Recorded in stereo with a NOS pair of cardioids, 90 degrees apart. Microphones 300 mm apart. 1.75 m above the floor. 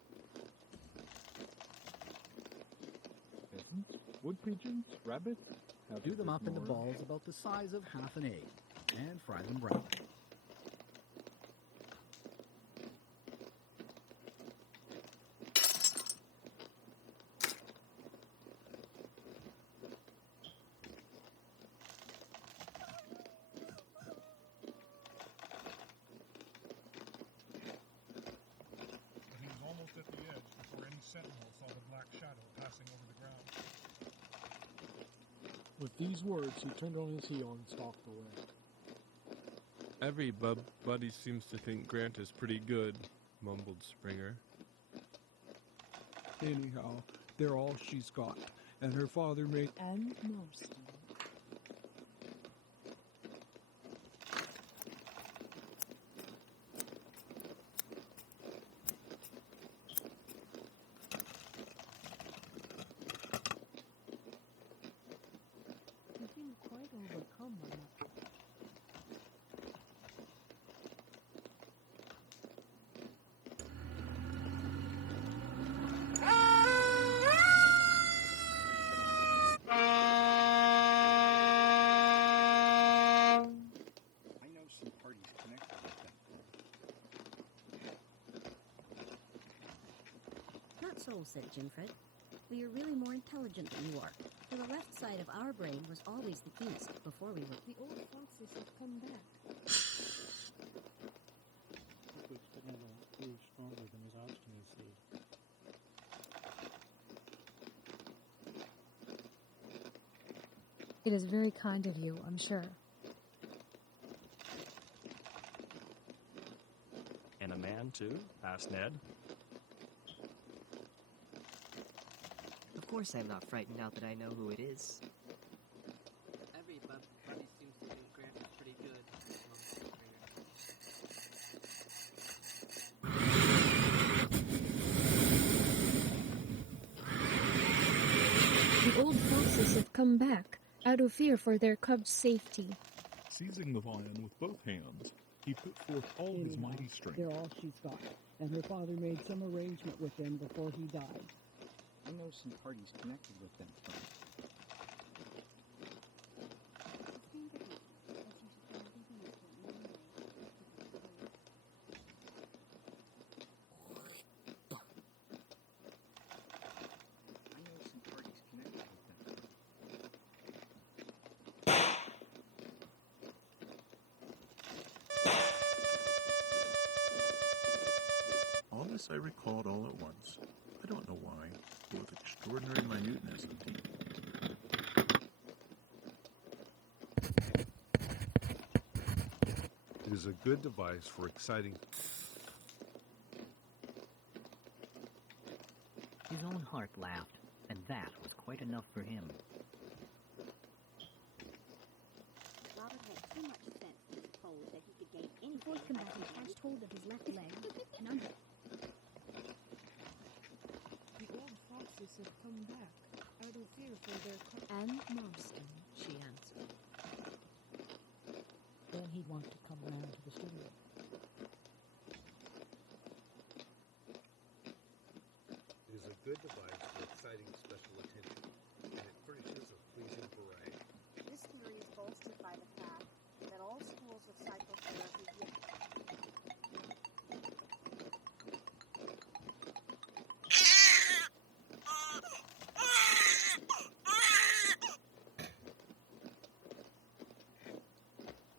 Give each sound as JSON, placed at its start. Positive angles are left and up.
{"t": 0.7, "sound": "a pop", "azimuth_deg": 50}
{"t": 3.5, "sound": "a man speaking", "azimuth_deg": -5}
{"t": 6.0, "sound": "a man speaking", "azimuth_deg": 45}
{"t": 8.9, "sound": "tapping", "azimuth_deg": 20}
{"t": 15.6, "sound": "breaking glass", "azimuth_deg": 55}
{"t": 17.4, "sound": "crushing", "azimuth_deg": 70}
{"t": 22.6, "sound": "crying", "azimuth_deg": -65}
{"t": 29.3, "sound": "a man speaking", "azimuth_deg": -40}
{"t": 35.8, "sound": "a man speaking", "azimuth_deg": -15}
{"t": 40.0, "sound": "a man speaking", "azimuth_deg": -45}
{"t": 46.4, "sound": "a woman speaking", "azimuth_deg": 65}
{"t": 49.8, "sound": "a woman speaking", "azimuth_deg": 25}
{"t": 51.1, "sound": "a clap", "azimuth_deg": -50}
{"t": 54.4, "sound": "scissors", "azimuth_deg": 60}
{"t": 61.1, "sound": "a thud", "azimuth_deg": 70}
{"t": 66.2, "sound": "a woman speaking", "azimuth_deg": 5}
{"t": 68.0, "sound": "a thud", "azimuth_deg": -30}
{"t": 73.6, "sound": "a siren", "azimuth_deg": -55}
{"t": 79.7, "sound": "a violin", "azimuth_deg": 60}
{"t": 84.4, "sound": "a man speaking", "azimuth_deg": -30}
{"t": 90.8, "sound": "a woman speaking", "azimuth_deg": -50}
{"t": 97.7, "sound": "a woman speaking", "azimuth_deg": 30}
{"t": 99.7, "sound": "breaking glass", "azimuth_deg": -40}
{"t": 102.1, "sound": "a man speaking", "azimuth_deg": -20}
{"t": 106.2, "sound": "cutlery clinking", "azimuth_deg": 70}
{"t": 111.0, "sound": "a woman speaking", "azimuth_deg": 15}
{"t": 117.4, "sound": "a man speaking", "azimuth_deg": 70}
{"t": 122.8, "sound": "a man speaking", "azimuth_deg": -60}
{"t": 126.5, "sound": "a man speaking", "azimuth_deg": -60}
{"t": 129.2, "sound": "sawing", "azimuth_deg": -35}
{"t": 133.0, "sound": "breathing", "azimuth_deg": -40}
{"t": 138.8, "sound": "a woman speaking", "azimuth_deg": -35}
{"t": 143.3, "sound": "a man speaking", "azimuth_deg": 25}
{"t": 146.3, "sound": "a woman speaking", "azimuth_deg": -20}
{"t": 152.1, "sound": "a man speaking", "azimuth_deg": -15}
{"t": 157.2, "sound": "a woman speaking", "azimuth_deg": 30}
{"t": 163.7, "sound": "throat clearing", "azimuth_deg": -15}
{"t": 167.5, "sound": "a man speaking", "azimuth_deg": 50}
{"t": 171.7, "sound": "a gunshot", "azimuth_deg": 25}
{"t": 175.1, "sound": "an alarm", "azimuth_deg": -40}
{"t": 178.7, "sound": "a man speaking", "azimuth_deg": -50}
{"t": 182.8, "sound": "a thud", "azimuth_deg": -40}
{"t": 187.2, "sound": "writing", "azimuth_deg": -30}
{"t": 190.1, "sound": "a man speaking", "azimuth_deg": 60}
{"t": 191.9, "sound": "a hiss", "azimuth_deg": -40}
{"t": 196.3, "sound": "a man speaking", "azimuth_deg": 5}
{"t": 202.7, "sound": "a woman speaking", "azimuth_deg": -65}
{"t": 205.5, "sound": "a woman speaking", "azimuth_deg": -70}
{"t": 207.3, "sound": "a giggle", "azimuth_deg": 25}
{"t": 211.2, "sound": "a woman speaking", "azimuth_deg": -25}
{"t": 214.7, "sound": "a woman speaking", "azimuth_deg": 50}
{"t": 218.9, "sound": "a man speaking", "azimuth_deg": 20}
{"t": 225.9, "sound": "a man speaking", "azimuth_deg": -35}
{"t": 231.3, "sound": "a woman speaking", "azimuth_deg": -10}
{"t": 234.5, "sound": "a ringtone", "azimuth_deg": -35}
{"t": 240.5, "sound": "a baby crying", "azimuth_deg": -50}
{"t": 245.4, "sound": "knocking", "azimuth_deg": -35}